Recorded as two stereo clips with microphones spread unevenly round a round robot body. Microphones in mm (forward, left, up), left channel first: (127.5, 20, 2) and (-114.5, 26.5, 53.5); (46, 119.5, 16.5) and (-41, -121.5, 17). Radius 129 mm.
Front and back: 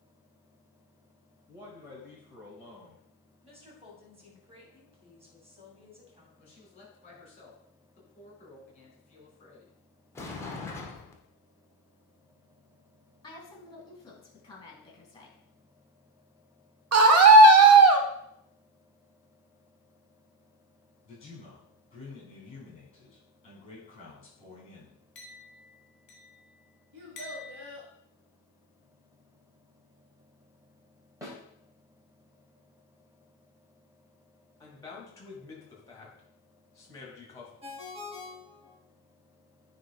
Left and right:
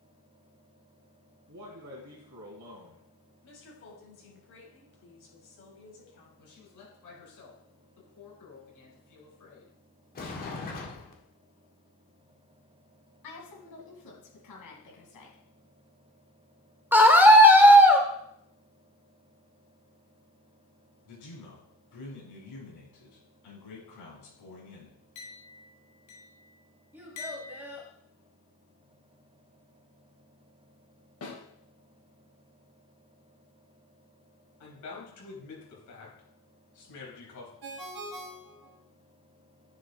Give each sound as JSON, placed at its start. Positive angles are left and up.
{"t": 1.5, "sound": "a man speaking", "azimuth_deg": -95, "distance_m": 2.0}
{"t": 3.4, "sound": "a woman speaking", "azimuth_deg": 110, "distance_m": 3.5}
{"t": 6.4, "sound": "a man speaking", "azimuth_deg": 60, "distance_m": 5.0}
{"t": 10.2, "sound": "a sliding door", "azimuth_deg": 50, "distance_m": 1.5}
{"t": 13.2, "sound": "a woman speaking", "azimuth_deg": 70, "distance_m": 3.0}
{"t": 16.9, "sound": "a scream", "azimuth_deg": 170, "distance_m": 1.1}
{"t": 21.1, "sound": "a man speaking", "azimuth_deg": 60, "distance_m": 4.5}
{"t": 25.1, "sound": "a clink", "azimuth_deg": 45, "distance_m": 2.5}
{"t": 26.9, "sound": "a child speaking", "azimuth_deg": 170, "distance_m": 2.0}
{"t": 31.2, "sound": "a snare drum", "azimuth_deg": 95, "distance_m": 3.0}
{"t": 34.6, "sound": "a man speaking", "azimuth_deg": 70, "distance_m": 3.5}
{"t": 37.6, "sound": "a ringtone", "azimuth_deg": -110, "distance_m": 1.7}